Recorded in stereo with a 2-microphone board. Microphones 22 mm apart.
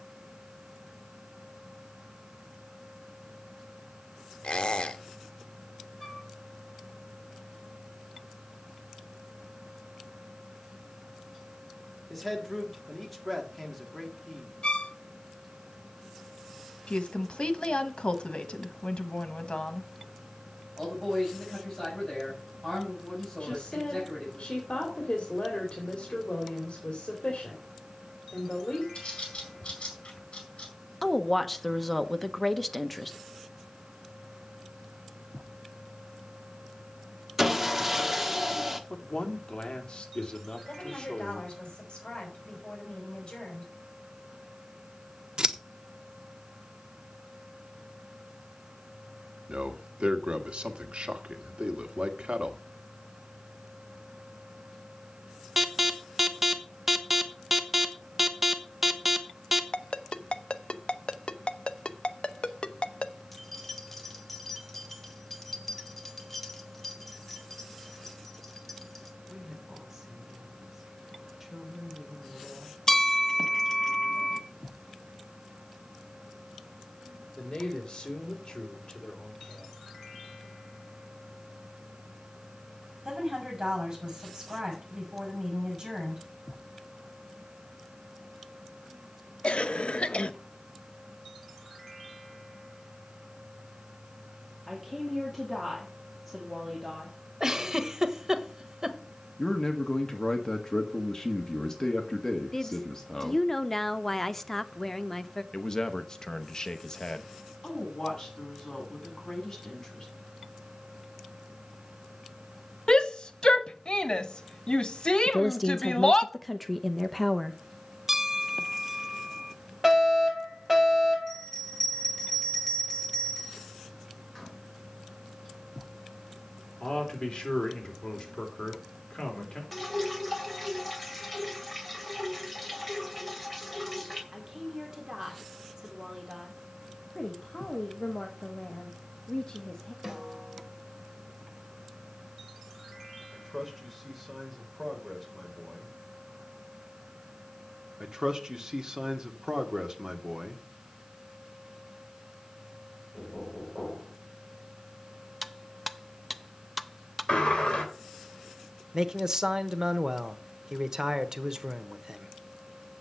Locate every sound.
4.4 s a squeak: 55° left (ahead or behind), 0.9 m
6.0 s a flute: 20° left (ahead or behind), 7.5 m
12.1 s a man speaking: 5° left (ahead or behind), 3 m
14.6 s a violin: 60° left (ahead or behind), 1.1 m
16.9 s a woman speaking: 60° left (ahead or behind), 1.5 m
20.8 s a man speaking: 10° left (ahead or behind), 5.5 m
23.4 s a woman speaking: 65° left (ahead or behind), 3 m
28.9 s a bird: 65° left (ahead or behind), 4.5 m
31.0 s a woman speaking: 10° left (ahead or behind), 1.1 m
37.4 s sawing: 10° right (ahead or behind), 1.2 m
38.9 s a man speaking: 55° left (ahead or behind), 2 m
40.7 s a woman speaking: 55° left (ahead or behind), 6 m
45.4 s scissors: 45° right (ahead or behind), 1.1 m
49.5 s a man speaking: 85° right, 1.5 m
55.6 s an alarm: 10° right (ahead or behind), 1.1 m
59.7 s a ringtone: 60° left (ahead or behind), 0.7 m
63.3 s keys jangling: 15° left (ahead or behind), 1.8 m
69.2 s a woman speaking: 10° right (ahead or behind), 4 m
72.9 s a bell: 20° left (ahead or behind), 1.5 m
77.4 s a man speaking: 50° left (ahead or behind), 3.5 m
83.0 s a woman speaking: 35° right (ahead or behind), 6 m
89.4 s a cough: 75° left (ahead or behind), 0.9 m
94.7 s a woman speaking: 10° left (ahead or behind), 2.5 m
97.4 s a giggle: 25° right (ahead or behind), 1.2 m
99.4 s a man speaking: 30° left (ahead or behind), 1.5 m
102.5 s a woman speaking: 15° left (ahead or behind), 0.7 m
105.5 s a man speaking: 35° left (ahead or behind), 0.9 m
107.6 s a woman speaking: 30° left (ahead or behind), 7.5 m
112.9 s a shout: 50° left (ahead or behind), 0.9 m
115.2 s a woman speaking: 5° left (ahead or behind), 0.7 m
118.1 s a bell: 15° right (ahead or behind), 0.5 m
119.8 s a fire alarm: 5° right (ahead or behind), 6.5 m
121.3 s a bell: 15° left (ahead or behind), 3 m
126.8 s a man speaking: 45° left (ahead or behind), 3.5 m
129.7 s dripping: 5° left (ahead or behind), 2.5 m
134.3 s a woman speaking: 30° right (ahead or behind), 3 m
137.2 s a woman speaking: 45° left (ahead or behind), 1.3 m
140.0 s a snare drum: 20° right (ahead or behind), 3 m
143.3 s a man speaking: centre (ahead or behind), 3.5 m
148.0 s a man speaking: 30° right (ahead or behind), 1.9 m
153.1 s knocking: 25° left (ahead or behind), 2.5 m
155.4 s cutlery clinking: centre (ahead or behind), 0.5 m
157.3 s a sliding door: 65° left (ahead or behind), 3.5 m
158.9 s a man speaking: 35° right (ahead or behind), 1.0 m